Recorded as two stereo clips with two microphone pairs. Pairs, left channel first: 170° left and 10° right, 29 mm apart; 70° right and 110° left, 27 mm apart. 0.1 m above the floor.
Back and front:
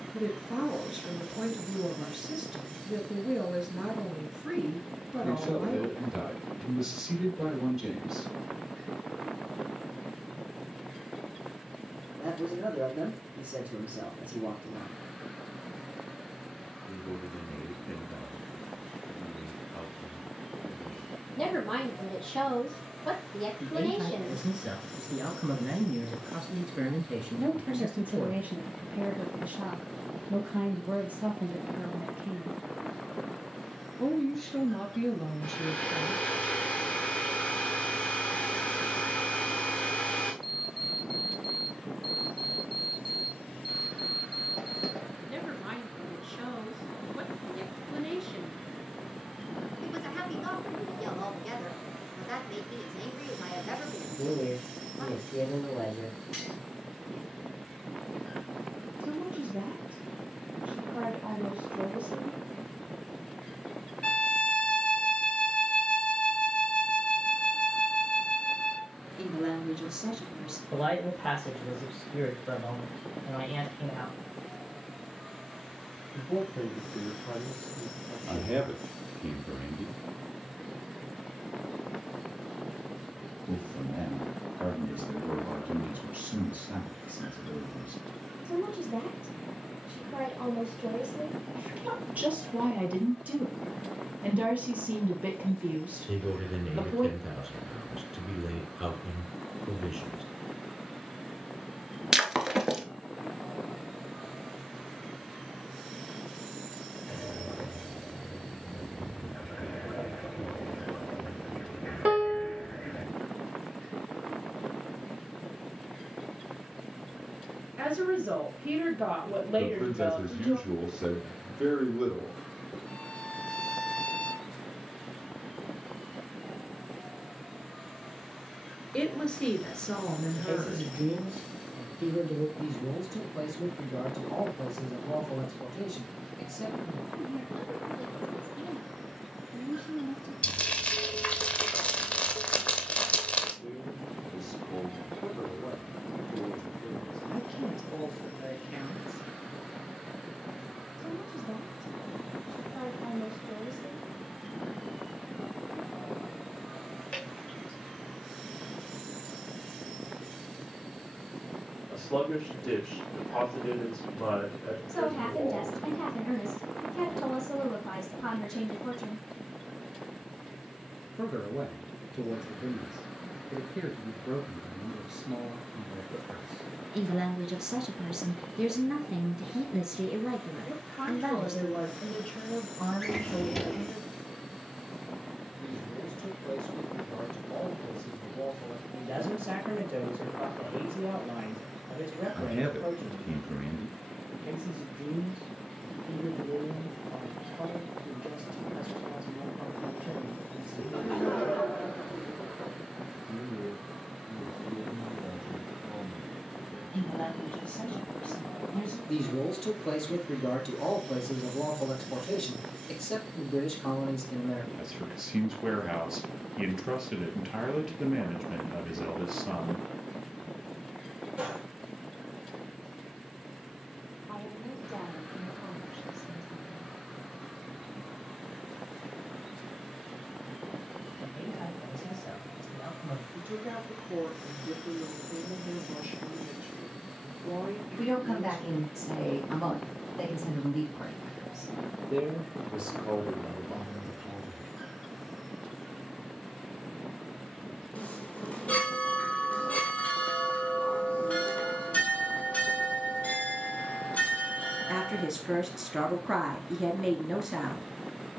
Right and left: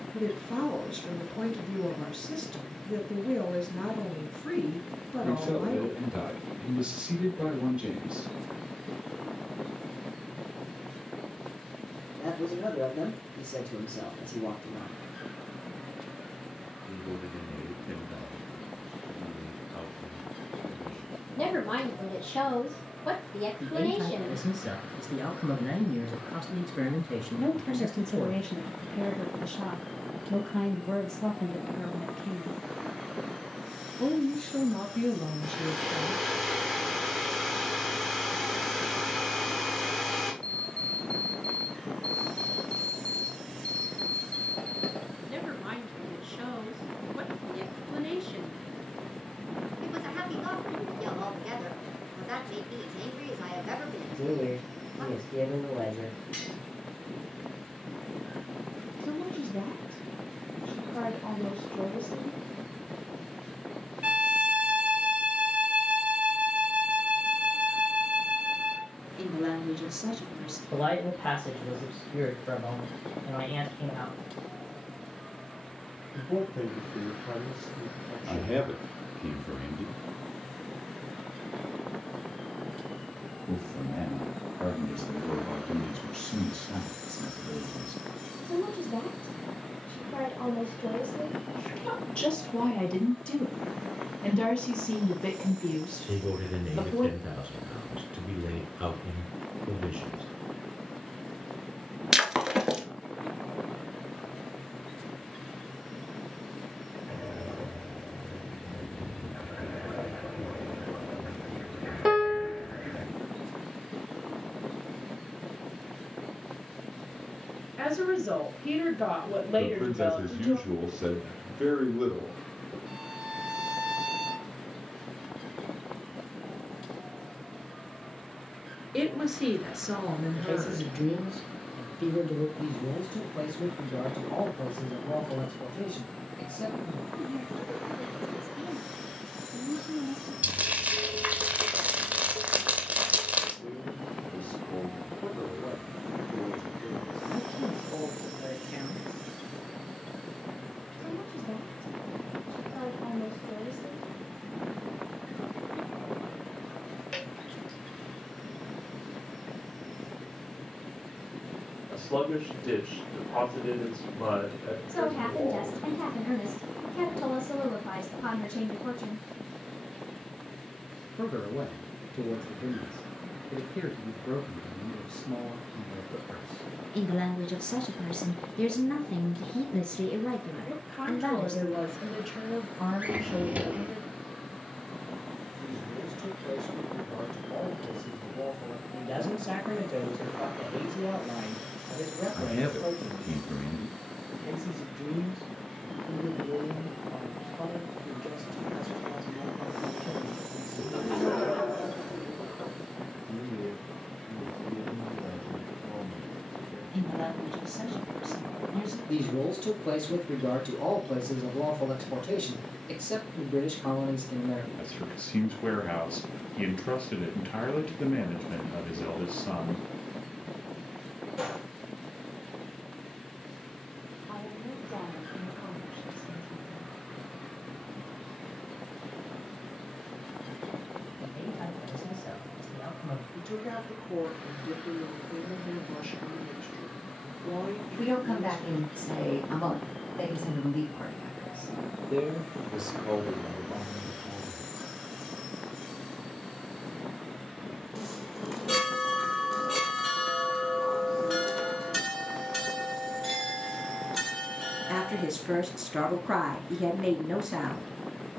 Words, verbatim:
but it follows from the point of view of our system that the will is not only free, but he fell ill and died. He was succeeded by one James. That was another of them, he said to himself as he walked along. He voted in aid and died, leaving out the Never mind what it shows. What's the explanation? The A-type stuff is the outcome of nine years of costly experimentation. No tender consideration had prepared her for the shock. No kind word softened it to her when it came. Oh, you shall not be alone, she whispered. Never mind what it shows. What's the explanation? It was a happy thought for him to yell all together. But that made me as angry as I have ever been. Too weird. He is given the ledger. How much is that? She cried almost joyously. In the language of such a person. The light in the passage was obscured for a moment, and my aunt came out. I have it, came Brandy. Both the men, hardened as they were, our deeds were soon sap sensibilities. How much is that? She cried almost joyously. I forgot just why I didn't do it, and Darcy seemed a bit confused. He voted in aid of ten thousand pounds to be laid out in provisions. As a result, Peter got what later the developed as into usual said very little. It was he that Solomon heard. Cases of dreams, Peter delivered these rules took place with regard to all places of lawful exploitation, except for the this cold quiver away towards the door. I can't alter the accounts. How much is that? She cried almost joyously. A sluggish dish deposited its mud at so half in jest and half in earnest, Capitola soliloquized upon her change of fortune. Further away, towards the breeze, it appeared to be broken by a number of small, irregular footprints. In the language of such a person, there's nothing heedlessly irregular. What contour there was in the turn of arm and shoulder. These rules took place with regard to all places of lawful. A dozen Sacramentos had caught the hazy outline of its referent approaching. Came from Andy. Cases of dreams, Peter delirium, on a tunnel for just questions not comprehension. In the language of such a person, there's... These rules took place with regard to all places of lawful exportation, except the British colonies in America. As for Cassim's warehouse, he entrusted it entirely to the management of his eldest son. I have no doubt in how much this may happen. The A-type medicine cell is the outcome of... He took out the cork and dipped a little fatal hairbrush in the mixture. If we don't come back in, say, a month, they can send a relief party after us. There, it was scalded by the bottom of the cauldron. After his first startled cry, he had made no sound.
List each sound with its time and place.
0.1 s a woman speaking: 55° right, 1.7 m
5.2 s a man speaking: 45° left, 2.5 m
12.2 s a man speaking: 40° right, 3 m
16.9 s a man speaking: 130° right, 1.5 m
21.4 s a woman speaking: 110° right, 4 m
23.6 s a man speaking: 5° left, 1.3 m
27.4 s a woman speaking: 5° right, 1.8 m
34.0 s a woman speaking: 115° right, 1.5 m
35.4 s a hair dryer: 150° right, 1.4 m
40.4 s an alarm clock: 90° right, 1.0 m
45.3 s a woman speaking: 55° left, 1.1 m
49.8 s a woman speaking: 105° left, 1.2 m
54.0 s a man speaking: 135° right, 2.5 m
56.3 s cutlery clinking: 100° right, 4.5 m
59.0 s a woman speaking: 45° right, 2 m
64.0 s a violin: 135° left, 0.5 m
69.2 s a woman speaking: 40° left, 1.7 m
70.7 s a man speaking: 95° right, 3 m
76.1 s a man speaking: 135° right, 3.5 m
78.3 s a man speaking: 30° left, 2.5 m
83.5 s a man speaking: 10° right, 3 m
88.5 s a woman speaking: 55° right, 2.5 m
91.5 s a woman speaking: 25° right, 2 m
96.1 s a man speaking: 65° left, 3 m
102.1 s breaking glass: 55° left, 0.9 m
107.1 s breathing: 110° right, 3.5 m
112.0 s a piano: 30° left, 1.8 m
117.8 s a woman speaking: straight ahead, 2.5 m
119.6 s a man speaking: 45° left, 2.5 m
122.9 s a violin: 155° left, 1.2 m
128.9 s a woman speaking: 175° right, 1.5 m
130.3 s a man speaking: 10° left, 3 m
132.6 s a man speaking: 110° right, 4.5 m
137.1 s a woman speaking: 15° left, 2.5 m
140.4 s frying: 130° left, 0.7 m
143.6 s a man speaking: 100° right, 4 m
145.2 s a man speaking: 125° right, 3.5 m
147.3 s a woman speaking: 95° right, 1.7 m
151.0 s a woman speaking: 95° right, 4.5 m
157.1 s dripping: 135° right, 3 m
161.9 s a man speaking: 120° right, 4 m
164.9 s a woman speaking: 110° right, 4.5 m
171.2 s a man speaking: 70° right, 1.3 m
176.9 s a woman speaking: 60° right, 1.5 m
180.7 s a woman speaking: 150° right, 3.5 m
183.0 s a drawer: 90° left, 0.7 m
185.6 s a man speaking: 135° right, 3.5 m
188.9 s a man speaking: 5° left, 3.5 m
192.3 s a man speaking: 80° right, 1.2 m
194.3 s a man speaking: 15° left, 1.4 m
200.8 s laughter: 130° right, 4 m
203.1 s a man speaking: 80° right, 3.5 m
206.9 s a woman speaking: 150° right, 4.5 m
209.1 s a man speaking: 110° right, 3 m
214.8 s a man speaking: 75° right, 1.6 m
221.4 s a gunshot: 30° left, 1.9 m
224.3 s a woman speaking: 110° right, 4 m
231.2 s a man speaking: 115° right, 4.5 m
233.3 s a woman speaking: 20° right, 3 m
237.9 s a woman speaking: 105° right, 2.5 m
242.1 s a man speaking: 35° left, 2 m
247.9 s a chime: 150° right, 1.6 m
254.9 s a woman speaking: 60° left, 1.1 m